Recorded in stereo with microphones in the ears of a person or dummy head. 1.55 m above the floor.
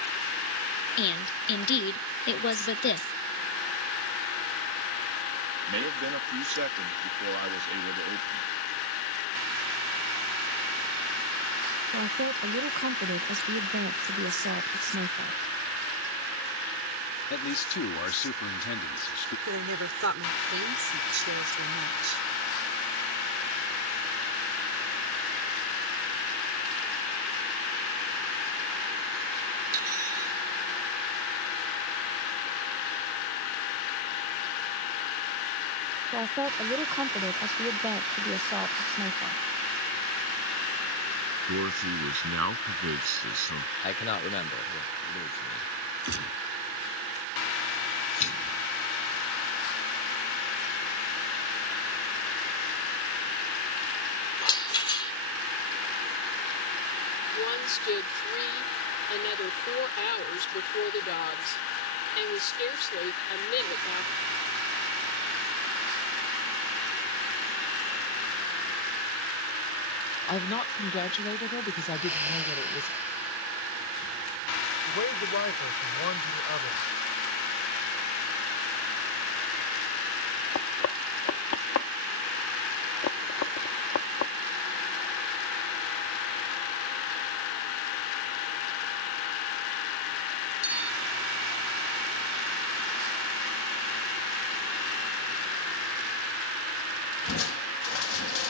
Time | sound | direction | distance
1.0 | a woman speaking | 55° left (ahead or behind) | ?
5.6 | a man speaking | 65° right (ahead or behind) | ?
11.9 | a woman speaking | 55° right (ahead or behind) | ?
17.3 | a man speaking | 80° left | ?
19.5 | a woman speaking | 70° right (ahead or behind) | ?
29.7 | cutlery clinking | 50° right (ahead or behind) | ?
36.1 | a woman speaking | 15° right (ahead or behind) | ?
41.5 | a man speaking | 80° right | ?
43.8 | a man speaking | 35° left (ahead or behind) | ?
46.0 | a gunshot | 60° right (ahead or behind) | ?
48.2 | a microwave | 40° left (ahead or behind) | ?
54.4 | a rattle | 25° left (ahead or behind) | ?
57.3 | a woman speaking | 55° left (ahead or behind) | ?
70.3 | a woman speaking | 35° left (ahead or behind) | ?
71.9 | breathing | 10° right (ahead or behind) | ?
74.9 | a man speaking | 65° left (ahead or behind) | ?
80.5 | knocking | 65° left (ahead or behind) | ?
90.6 | a bell | 5° right (ahead or behind) | ?
97.3 | crushing | 80° left | ?